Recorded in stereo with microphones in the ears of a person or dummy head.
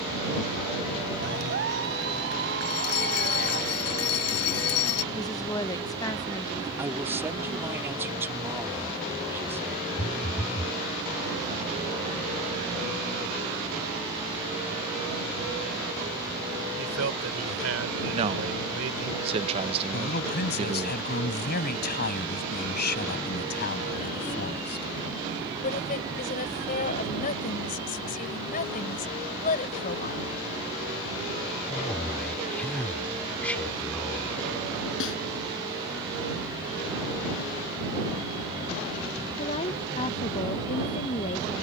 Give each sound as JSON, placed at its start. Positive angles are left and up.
{"t": 1.2, "sound": "a clap", "side_deg": -60}
{"t": 2.6, "sound": "a bell", "side_deg": 85}
{"t": 5.1, "sound": "a woman speaking", "side_deg": 20}
{"t": 6.8, "sound": "a man speaking", "side_deg": -15}
{"t": 10.0, "sound": "a phone buzzing", "side_deg": 25}
{"t": 16.8, "sound": "a man speaking", "side_deg": -80}
{"t": 18.1, "sound": "a man speaking", "side_deg": -35}
{"t": 19.9, "sound": "a man speaking", "side_deg": 50}
{"t": 25.6, "sound": "a woman speaking", "side_deg": 45}
{"t": 31.7, "sound": "a man speaking", "side_deg": 10}
{"t": 35.0, "sound": "a snare drum", "side_deg": 75}
{"t": 39.4, "sound": "a woman speaking", "side_deg": 35}